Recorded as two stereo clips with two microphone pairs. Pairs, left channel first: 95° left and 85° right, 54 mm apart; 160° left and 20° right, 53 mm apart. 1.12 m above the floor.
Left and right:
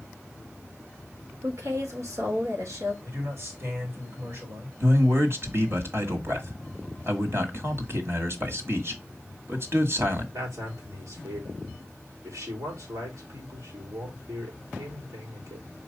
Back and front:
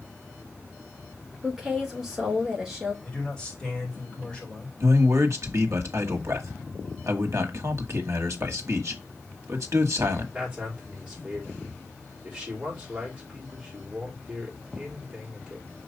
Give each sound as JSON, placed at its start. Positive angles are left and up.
{"t": 1.4, "sound": "a woman speaking", "azimuth_deg": -100, "distance_m": 4.0}
{"t": 3.0, "sound": "a man speaking", "azimuth_deg": -120, "distance_m": 4.5}
{"t": 4.8, "sound": "a man speaking", "azimuth_deg": -45, "distance_m": 1.8}
{"t": 10.3, "sound": "a man speaking", "azimuth_deg": -95, "distance_m": 4.0}